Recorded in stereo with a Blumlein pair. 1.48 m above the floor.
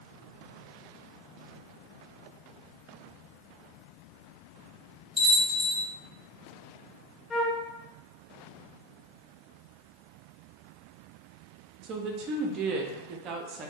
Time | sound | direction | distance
5.2 | a bell | 20° left | 1.2 m
7.3 | a flute | 15° left | 0.6 m
11.8 | a woman speaking | 35° right | 0.5 m